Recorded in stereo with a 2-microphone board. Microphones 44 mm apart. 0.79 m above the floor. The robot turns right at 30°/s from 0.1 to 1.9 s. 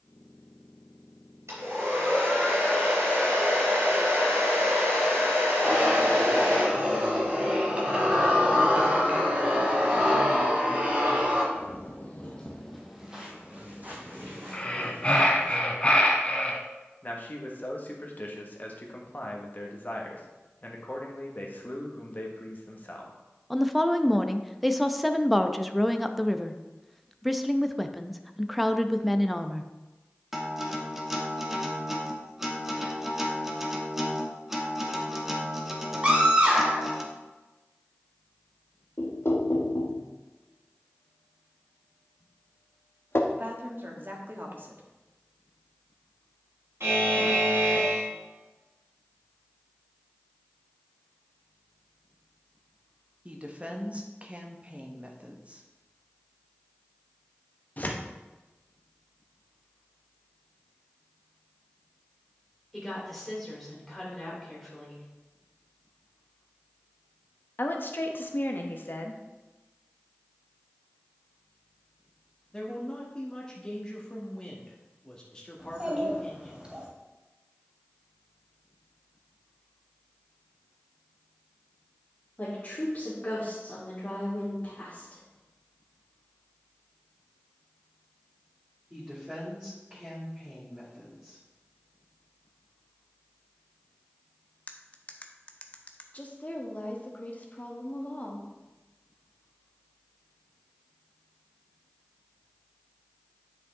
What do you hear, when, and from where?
1.5 s a hair dryer: 85° right, 4 m; by 6.6 s 75° right (ahead or behind), 4 m
5.6 s a zipper: 25° right (ahead or behind), 1.9 m
11.5 s footsteps: 50° left (ahead or behind), 2.5 m; by 15.5 s 60° right (ahead or behind), 4.5 m
14.5 s breathing: 25° left (ahead or behind), 1.1 m
17.0 s a man speaking: 40° left (ahead or behind), 1.3 m
23.5 s a woman speaking: 5° right (ahead or behind), 0.5 m
30.3 s a guitar: 10° right (ahead or behind), 1.1 m
36.0 s a scream: 30° right (ahead or behind), 2 m
39.0 s knocking: 55° left (ahead or behind), 0.9 m
43.3 s a woman speaking: 50° right (ahead or behind), 1.4 m
46.8 s a buzzer: 70° right (ahead or behind), 3.5 m
53.2 s a woman speaking: 30° right (ahead or behind), 1.1 m
57.8 s tearing paper: 35° left (ahead or behind), 0.9 m
62.7 s a woman speaking: centre (ahead or behind), 3.5 m
67.6 s a woman speaking: 45° left (ahead or behind), 1.0 m
72.5 s a man speaking: 15° left (ahead or behind), 1.2 m
75.6 s a child speaking: 20° right (ahead or behind), 2.5 m
82.4 s a woman speaking: 30° left (ahead or behind), 2 m
88.9 s a woman speaking: 15° right (ahead or behind), 2.5 m
94.7 s cutlery clinking: 30° left (ahead or behind), 0.7 m
96.1 s a woman speaking: 35° left (ahead or behind), 1.2 m